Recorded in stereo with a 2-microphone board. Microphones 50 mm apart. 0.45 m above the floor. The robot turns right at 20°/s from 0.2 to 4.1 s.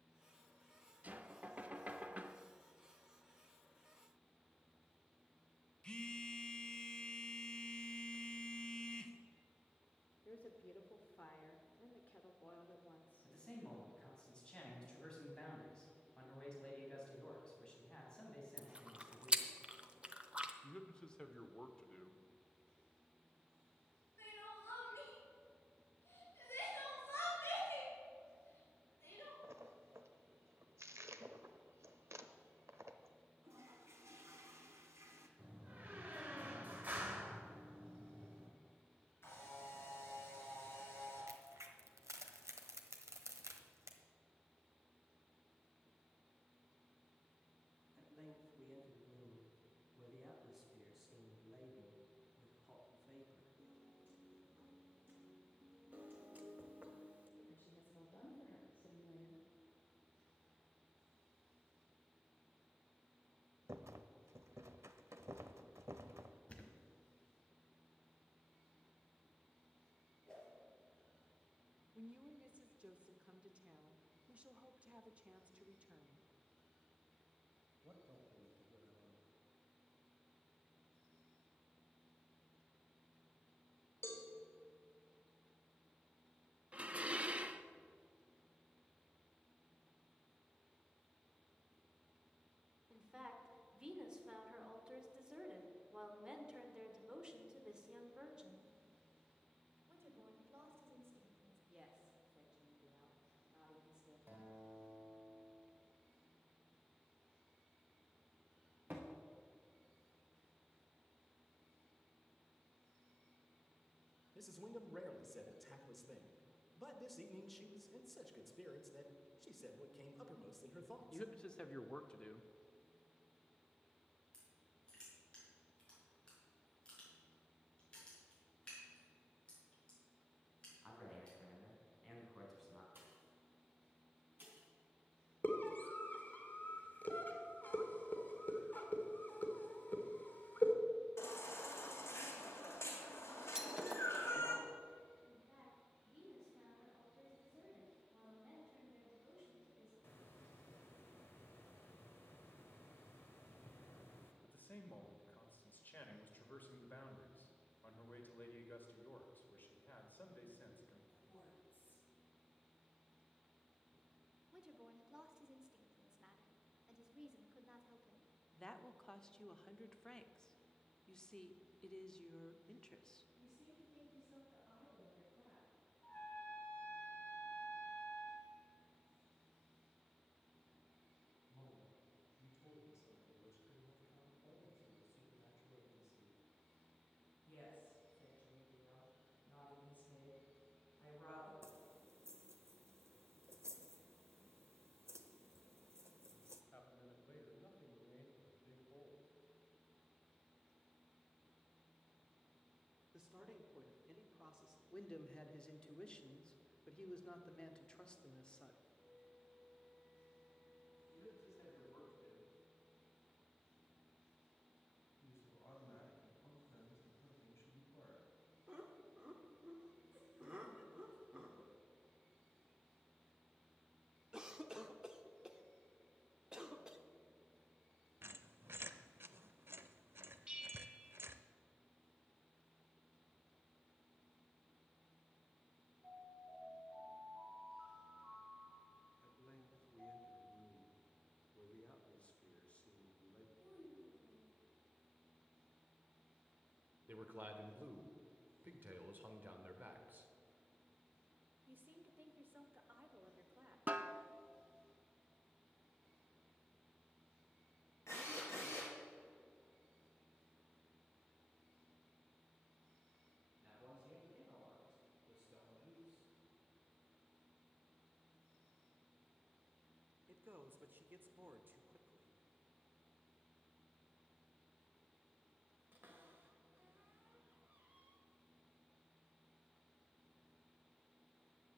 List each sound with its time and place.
1.0 s knocking: 30° right (ahead or behind), 0.5 m
5.8 s a phone buzzing: 20° left (ahead or behind), 0.9 m
10.2 s a woman speaking: 40° left (ahead or behind), 0.9 m
13.2 s a man speaking: 15° left (ahead or behind), 3.5 m
18.6 s chewing: 20° right (ahead or behind), 0.8 m
20.6 s a man speaking: 20° left (ahead or behind), 1.0 m
24.2 s crying: 55° left (ahead or behind), 3 m
29.4 s a splash: 65° right (ahead or behind), 0.7 m
33.4 s a toilet flushing: 70° right (ahead or behind), 1.2 m
35.4 s a door slam: 35° right (ahead or behind), 1.6 m
39.2 s a camera shutter: 50° left (ahead or behind), 5.5 m
41.3 s a crack: 70° right (ahead or behind), 1.2 m
48.0 s a man speaking: 5° right (ahead or behind), 3 m
53.6 s a piano: 40° right (ahead or behind), 4 m
55.9 s a piano: 35° right (ahead or behind), 1.2 m
57.4 s a woman speaking: 50° left (ahead or behind), 1.8 m
63.7 s a rattle: 70° right (ahead or behind), 0.7 m
66.5 s a thud: 25° left (ahead or behind), 1.4 m
70.3 s a whoosh: 15° left (ahead or behind), 4 m
72.0 s a woman speaking: 25° right (ahead or behind), 0.8 m
77.8 s a man speaking: 65° right (ahead or behind), 1.8 m
84.0 s a cowbell: 60° left (ahead or behind), 2.5 m
86.7 s dishes clattering: 25° right (ahead or behind), 0.6 m
92.9 s a woman speaking: 20° right (ahead or behind), 1.6 m
99.9 s a woman speaking: 55° right (ahead or behind), 2.5 m
101.7 s a woman speaking: 15° right (ahead or behind), 1.2 m
104.3 s a guitar: 40° right (ahead or behind), 3 m
108.9 s a thud: 40° right (ahead or behind), 3 m
114.3 s a man speaking: 5° left (ahead or behind), 1.3 m
121.1 s a man speaking: 20° left (ahead or behind), 0.7 m
124.3 s crushing: 20° left (ahead or behind), 5.5 m
130.8 s a man speaking: centre (ahead or behind), 4.5 m
132.9 s a pop: 45° right (ahead or behind), 3.5 m
135.4 s a scream: 40° left (ahead or behind), 1.7 m
141.2 s a baby crying: 65° left (ahead or behind), 2 m
143.6 s breaking glass: 10° right (ahead or behind), 1.1 m
145.3 s a woman speaking: 15° right (ahead or behind), 3.5 m
150.0 s a hiss: 50° left (ahead or behind), 1.4 m
154.4 s a man speaking: 40° left (ahead or behind), 1.6 m
161.1 s a woman speaking: 35° left (ahead or behind), 4 m
164.5 s a woman speaking: 15° right (ahead or behind), 1.1 m
168.5 s a woman speaking: 15° left (ahead or behind), 0.7 m
173.4 s a woman speaking: 10° right (ahead or behind), 4 m
176.0 s a trumpet: 30° left (ahead or behind), 1.7 m
181.5 s a man speaking: 75° left (ahead or behind), 4 m
187.5 s a woman speaking: 30° left (ahead or behind), 5 m
191.6 s keys jangling: 65° right (ahead or behind), 0.9 m
196.7 s a man speaking: 40° left (ahead or behind), 2 m
203.1 s a man speaking: 15° right (ahead or behind), 1.1 m
204.9 s a man speaking: 20° left (ahead or behind), 1.0 m
208.9 s a flute: 75° left (ahead or behind), 4.5 m
211.1 s a man speaking: 70° left (ahead or behind), 4 m
215.2 s a man speaking: 60° left (ahead or behind), 3 m
218.7 s laughter: 20° right (ahead or behind), 1.4 m
224.3 s a cough: 15° right (ahead or behind), 0.9 m
228.2 s a squeak: 55° right (ahead or behind), 0.5 m
230.5 s a bell: 20° right (ahead or behind), 0.8 m
236.0 s an alarm: 15° right (ahead or behind), 4.5 m
239.2 s a man speaking: 25° left (ahead or behind), 1.5 m
243.6 s a child speaking: 10° left (ahead or behind), 5.5 m
247.1 s a man speaking: 40° right (ahead or behind), 1.3 m
251.7 s a woman speaking: 40° right (ahead or behind), 1.2 m
253.9 s a snare drum: 35° right (ahead or behind), 0.7 m
258.1 s a drill: 65° left (ahead or behind), 5.5 m
263.6 s a man speaking: 20° right (ahead or behind), 4.5 m
270.3 s a man speaking: 40° right (ahead or behind), 0.9 m
275.9 s a cupboard door: 40° right (ahead or behind), 1.5 m